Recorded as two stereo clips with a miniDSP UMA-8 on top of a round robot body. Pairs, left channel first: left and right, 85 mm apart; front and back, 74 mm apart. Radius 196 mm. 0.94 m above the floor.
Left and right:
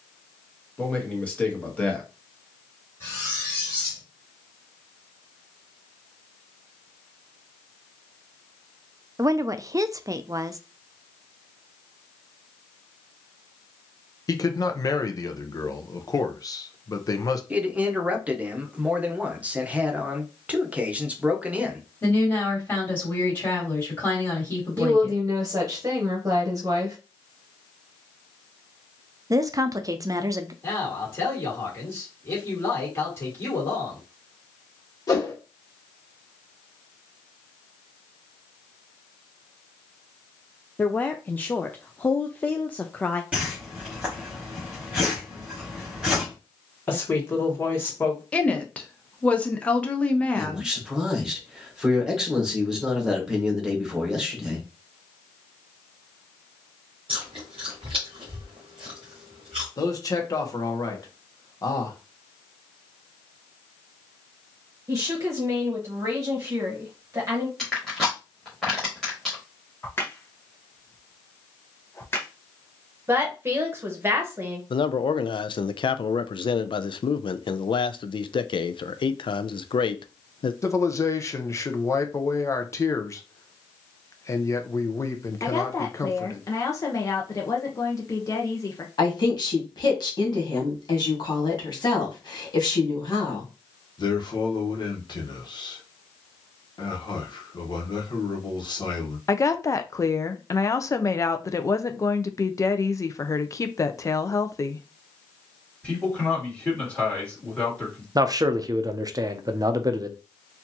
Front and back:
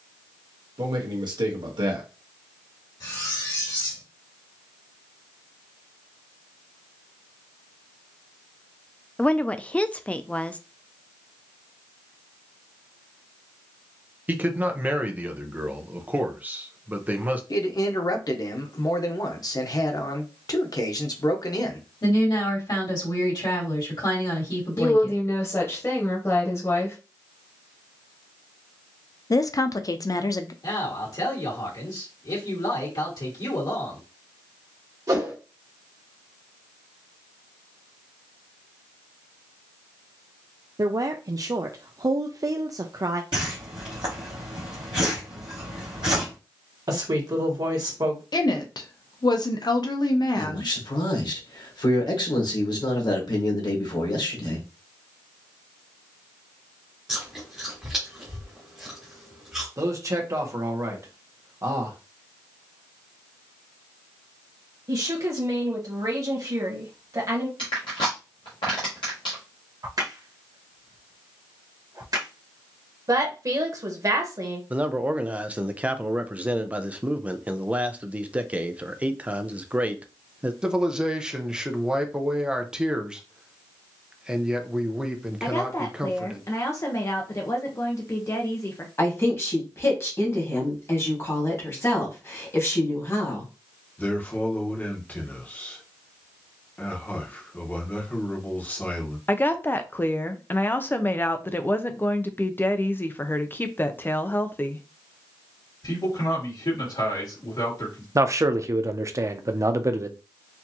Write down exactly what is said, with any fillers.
Don't make any mistake about that. I wonder what his fate was. He could not marry the other girl, of course, but they must... It interrupted him more than once and had on two occasions broken in. The noon hour found us weary travelers reclining on a heap of blankets. You will do no such thing, replied his wife. This complicates matters. A now, I'll tell you, Hawkins. If you like, I'll take you along. There were, in short, whole fields of cry. A sweet little voice spoke. In it was an elderly man. I'm much surprised, for your excellency was not of that opinion the day before yesterday. Those checked off are all right. Ah. He shook his mane with rage and fury. The enemy... But Felix was vastly... The number organized and the capital represented by this movement in the last of these decades are eight times as great as... Civilization should wipe away our tears, and yet we weep and cannot be comforted. I got that clear, and I also made out that it wasn't going to be dead easy for... I think she'd pitch into him, as you call it, herself, if she knew how. There followed emptiness, a hush of unutterable silence. I got that clear, and I also made out that it wasn't going to be dead easy for her to keep that tail healthy. People cannot be hypnotized without their... Now surely he would understand, but not a bit of it.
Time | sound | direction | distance
0.8 | a man speaking | 165° left | 1.3 m
3.0 | cutlery clinking | 30° left | 2.5 m
9.2 | a woman speaking | 65° right | 0.6 m
14.3 | a man speaking | 120° left | 0.9 m
17.5 | a man speaking | 20° right | 1.1 m
22.0 | a woman speaking | 25° left | 2.5 m
24.8 | a woman speaking | 50° right | 1.1 m
29.3 | a woman speaking | 40° right | 0.6 m
30.6 | a man speaking | 25° left | 2.5 m
35.1 | a whoosh | 140° left | 1.5 m
40.8 | a woman speaking | 155° left | 0.6 m
43.3 | a whoosh | 170° right | 0.9 m
46.9 | a woman speaking | 150° left | 1.7 m
48.3 | a woman speaking | 15° left | 0.7 m
50.4 | a man speaking | 10° right | 1.6 m
57.1 | chewing | 105° right | 0.8 m
59.8 | a man speaking | 135° left | 1.2 m
64.9 | a woman speaking | 140° right | 1.3 m
67.6 | crushing | 5° left | 0.8 m
69.8 | a crack | 150° left | 1.2 m
73.1 | a woman speaking | 150° right | 1.4 m
74.7 | a man speaking | 110° left | 0.5 m
80.6 | a man speaking | 105° left | 0.9 m
85.4 | a woman speaking | 40° left | 1.0 m
89.0 | a woman speaking | 55° left | 1.8 m
94.0 | a man speaking | 65° left | 1.4 m
99.3 | a woman speaking | 50° left | 0.7 m
105.8 | a man speaking | 15° left | 2.5 m
108.2 | a man speaking | 135° right | 0.6 m